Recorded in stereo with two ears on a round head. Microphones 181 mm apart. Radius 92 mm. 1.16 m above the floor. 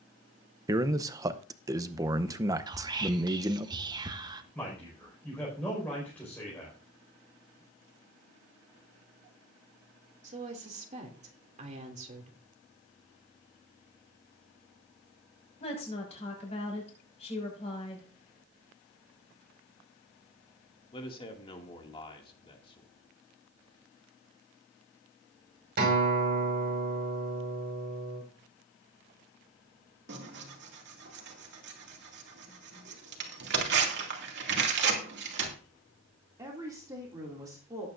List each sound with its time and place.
0.7 s a man speaking: 15° right (ahead or behind), 0.7 m
2.7 s whispering: 20° right (ahead or behind), 0.9 m
4.5 s a man speaking: 10° left (ahead or behind), 5 m
10.2 s a woman speaking: 35° right (ahead or behind), 2.5 m
15.6 s a woman speaking: 30° left (ahead or behind), 6 m
20.9 s a man speaking: 25° left (ahead or behind), 2 m
25.8 s a guitar: 50° right (ahead or behind), 5.5 m
30.1 s tearing paper: 60° right (ahead or behind), 2.5 m
36.4 s a woman speaking: 20° right (ahead or behind), 2.5 m